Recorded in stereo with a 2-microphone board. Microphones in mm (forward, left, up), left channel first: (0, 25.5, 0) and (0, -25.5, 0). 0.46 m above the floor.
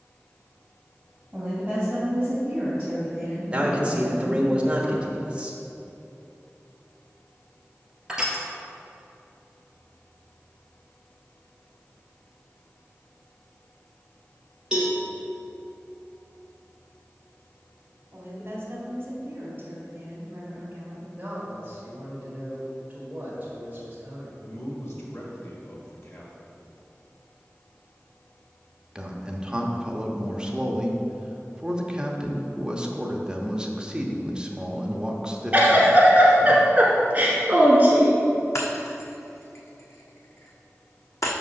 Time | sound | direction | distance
1.3 | a woman speaking | 15° right (ahead or behind) | 2.5 m
3.5 | a man speaking | 20° right (ahead or behind) | 1.1 m
8.1 | crushing | 15° right (ahead or behind) | 1.5 m
14.7 | a cowbell | 15° right (ahead or behind) | 2.5 m
18.1 | a woman speaking | 45° right (ahead or behind) | 2.5 m
21.2 | a man speaking | 25° right (ahead or behind) | 1.9 m
24.4 | a man speaking | 55° left (ahead or behind) | 1.9 m
28.9 | a man speaking | 15° right (ahead or behind) | 0.8 m
35.5 | a giggle | 30° right (ahead or behind) | 1.7 m
38.5 | breaking glass | 70° left (ahead or behind) | 1.3 m